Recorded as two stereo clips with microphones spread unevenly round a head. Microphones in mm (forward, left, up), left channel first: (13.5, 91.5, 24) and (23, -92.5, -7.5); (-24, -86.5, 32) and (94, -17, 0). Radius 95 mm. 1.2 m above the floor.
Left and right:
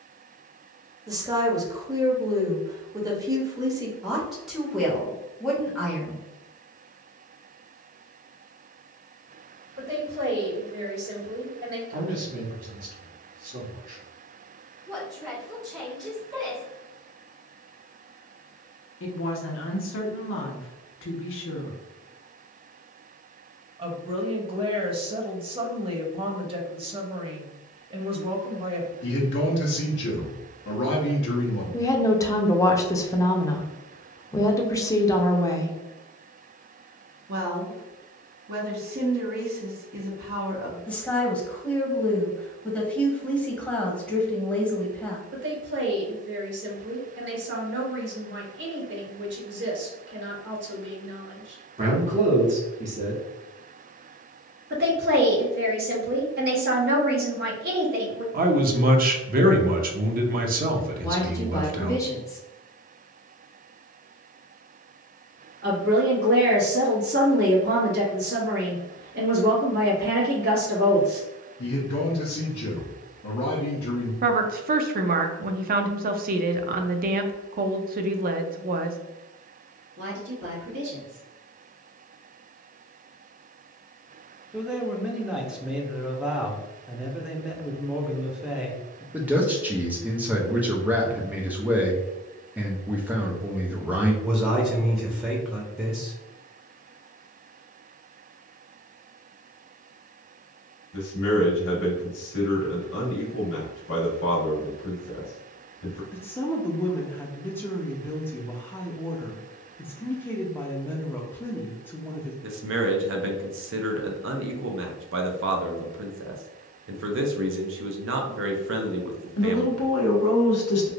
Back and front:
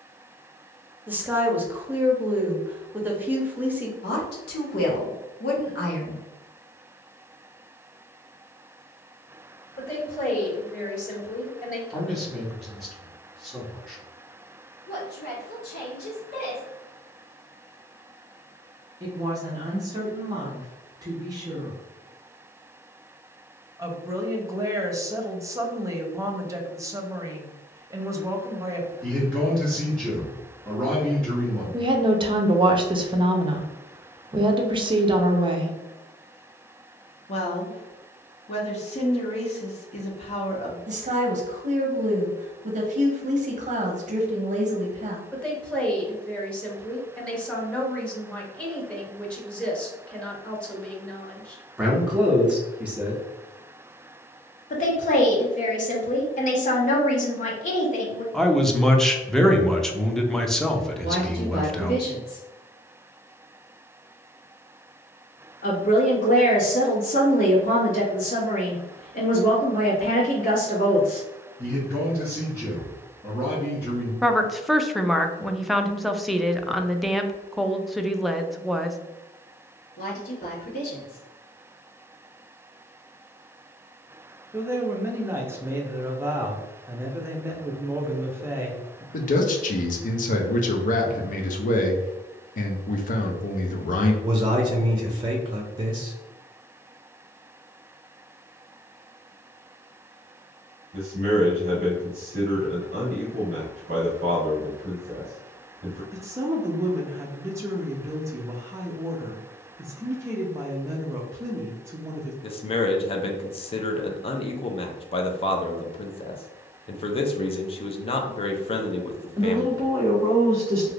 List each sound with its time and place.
1.1 s a woman speaking: 30° right, 0.8 m
4.0 s a woman speaking: 170° right, 1.0 m
9.8 s a woman speaking: 125° right, 1.9 m
11.9 s a man speaking: 55° right, 1.4 m
14.9 s a woman speaking: 155° right, 1.4 m
19.0 s a woman speaking: 85° left, 0.9 m
23.8 s a woman speaking: 30° right, 0.8 m
29.0 s a man speaking: 115° left, 1.0 m
31.7 s a woman speaking: 15° left, 0.6 m
37.3 s a woman speaking: 105° right, 1.1 m
40.9 s a woman speaking: 5° left, 0.7 m
45.3 s a woman speaking: 65° right, 1.2 m
51.8 s a man speaking: 45° right, 1.3 m
54.7 s a woman speaking: 115° right, 1.1 m
58.3 s a man speaking: 55° right, 0.7 m
61.0 s a woman speaking: 170° left, 1.2 m
65.6 s a woman speaking: 125° right, 1.5 m
71.6 s a man speaking: 130° left, 0.9 m
74.2 s a woman speaking: 55° right, 0.5 m
80.0 s a woman speaking: 125° right, 1.6 m
84.5 s a man speaking: 15° right, 0.7 m
89.1 s a man speaking: 155° right, 0.6 m
94.2 s a man speaking: 10° right, 0.6 m
100.9 s a man speaking: 65° left, 1.1 m
106.1 s a woman speaking: 10° left, 0.5 m
112.4 s a man speaking: 95° right, 0.7 m
119.4 s a woman speaking: 100° left, 1.0 m